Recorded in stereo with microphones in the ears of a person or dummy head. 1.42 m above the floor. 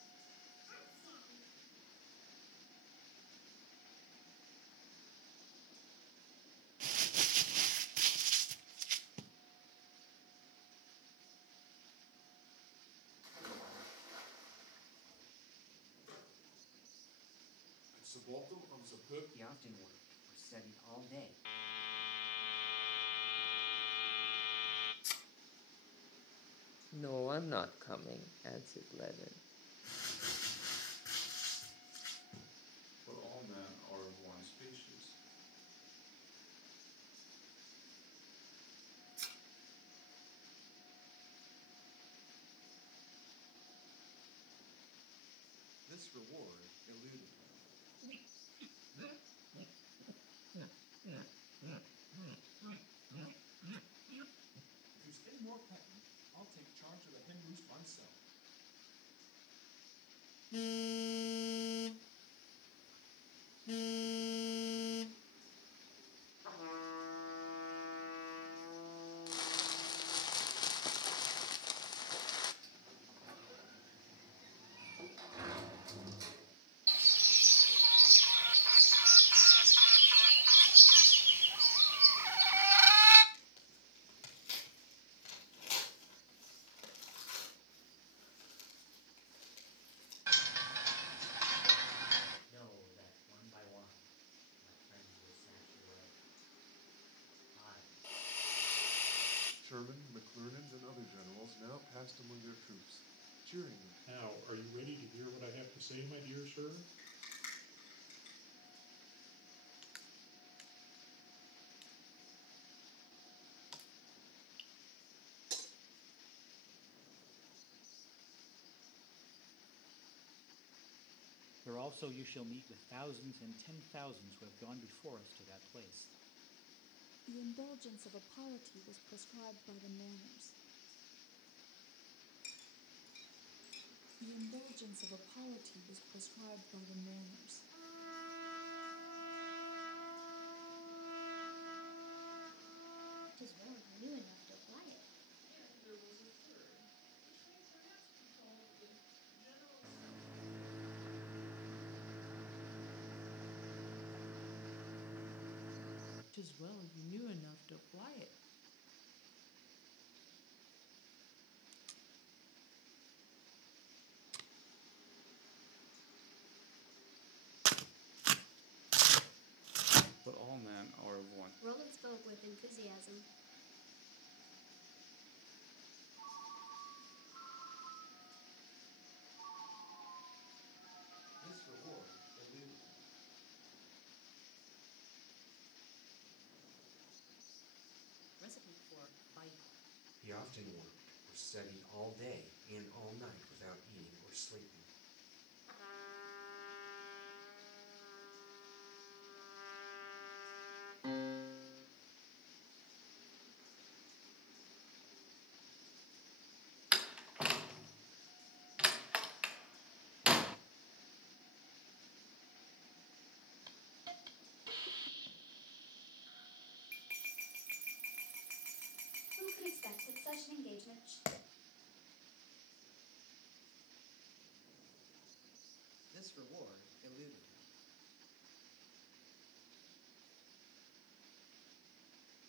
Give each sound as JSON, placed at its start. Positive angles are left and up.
{"t": 0.7, "sound": "a child speaking", "side_deg": 60, "distance_m": 8.0}
{"t": 6.8, "sound": "crumpling", "side_deg": -50, "distance_m": 0.6}
{"t": 13.2, "sound": "a splash", "side_deg": -20, "distance_m": 5.0}
{"t": 16.1, "sound": "a microwave", "side_deg": 60, "distance_m": 6.5}
{"t": 17.9, "sound": "a man speaking", "side_deg": -50, "distance_m": 4.5}
{"t": 19.3, "sound": "a man speaking", "side_deg": 10, "distance_m": 2.5}
{"t": 21.4, "sound": "a buzzer", "side_deg": 50, "distance_m": 0.9}
{"t": 25.0, "sound": "a thud", "side_deg": 55, "distance_m": 1.6}
{"t": 26.9, "sound": "a woman speaking", "side_deg": 15, "distance_m": 0.7}
{"t": 29.8, "sound": "crumpling", "side_deg": 20, "distance_m": 9.5}
{"t": 33.1, "sound": "a man speaking", "side_deg": 45, "distance_m": 6.5}
{"t": 39.2, "sound": "a thud", "side_deg": -65, "distance_m": 3.0}
{"t": 45.9, "sound": "a man speaking", "side_deg": -60, "distance_m": 1.7}
{"t": 48.0, "sound": "a squeak", "side_deg": -75, "distance_m": 1.0}
{"t": 55.0, "sound": "a man speaking", "side_deg": -85, "distance_m": 6.0}
{"t": 60.5, "sound": "a phone buzzing", "side_deg": 40, "distance_m": 0.6}
{"t": 66.4, "sound": "a trumpet", "side_deg": 75, "distance_m": 3.5}
{"t": 69.3, "sound": "crumpling", "side_deg": 20, "distance_m": 0.6}
{"t": 72.6, "sound": "a sliding door", "side_deg": -25, "distance_m": 1.1}
{"t": 76.9, "sound": "a bird", "side_deg": -15, "distance_m": 0.6}
{"t": 83.3, "sound": "tearing paper", "side_deg": 35, "distance_m": 4.5}
{"t": 90.3, "sound": "a chime", "side_deg": -20, "distance_m": 1.9}
{"t": 92.5, "sound": "a man speaking", "side_deg": 30, "distance_m": 6.5}
{"t": 98.0, "sound": "a hiss", "side_deg": 10, "distance_m": 2.5}
{"t": 99.6, "sound": "a man speaking", "side_deg": -25, "distance_m": 1.5}
{"t": 104.1, "sound": "a man speaking", "side_deg": -45, "distance_m": 4.0}
{"t": 107.0, "sound": "a rattle", "side_deg": 40, "distance_m": 7.5}
{"t": 109.8, "sound": "crushing", "side_deg": -5, "distance_m": 0.9}
{"t": 115.5, "sound": "breaking glass", "side_deg": -75, "distance_m": 5.5}
{"t": 121.7, "sound": "a man speaking", "side_deg": -15, "distance_m": 1.3}
{"t": 127.3, "sound": "a woman speaking", "side_deg": 60, "distance_m": 0.6}
{"t": 132.4, "sound": "a clink", "side_deg": 55, "distance_m": 7.5}
{"t": 134.2, "sound": "a woman speaking", "side_deg": -50, "distance_m": 1.8}
{"t": 137.7, "sound": "a trumpet", "side_deg": -80, "distance_m": 4.5}
{"t": 143.4, "sound": "a woman speaking", "side_deg": -70, "distance_m": 2.5}
{"t": 145.5, "sound": "a woman speaking", "side_deg": 60, "distance_m": 7.5}
{"t": 149.8, "sound": "a microwave", "side_deg": -10, "distance_m": 0.6}
{"t": 156.3, "sound": "a woman speaking", "side_deg": 65, "distance_m": 1.3}
{"t": 161.7, "sound": "tape being pulled", "side_deg": -65, "distance_m": 0.8}
{"t": 167.7, "sound": "tearing paper", "side_deg": -80, "distance_m": 0.6}
{"t": 170.2, "sound": "a man speaking", "side_deg": -55, "distance_m": 0.8}
{"t": 171.6, "sound": "a woman speaking", "side_deg": -80, "distance_m": 1.3}
{"t": 176.2, "sound": "a ringtone", "side_deg": -65, "distance_m": 4.5}
{"t": 181.4, "sound": "a man speaking", "side_deg": 40, "distance_m": 6.5}
{"t": 188.4, "sound": "a man speaking", "side_deg": 85, "distance_m": 2.0}
{"t": 190.2, "sound": "a man speaking", "side_deg": -80, "distance_m": 6.0}
{"t": 195.7, "sound": "a trumpet", "side_deg": 75, "distance_m": 2.5}
{"t": 201.0, "sound": "a piano", "side_deg": -20, "distance_m": 2.5}
{"t": 206.9, "sound": "a door slam", "side_deg": -5, "distance_m": 1.0}
{"t": 213.7, "sound": "a hiss", "side_deg": -30, "distance_m": 1.4}
{"t": 216.9, "sound": "cutlery clinking", "side_deg": -15, "distance_m": 1.8}
{"t": 219.4, "sound": "a woman speaking", "side_deg": 40, "distance_m": 7.0}
{"t": 221.3, "sound": "a clap", "side_deg": 40, "distance_m": 1.5}
{"t": 226.1, "sound": "a man speaking", "side_deg": -75, "distance_m": 2.5}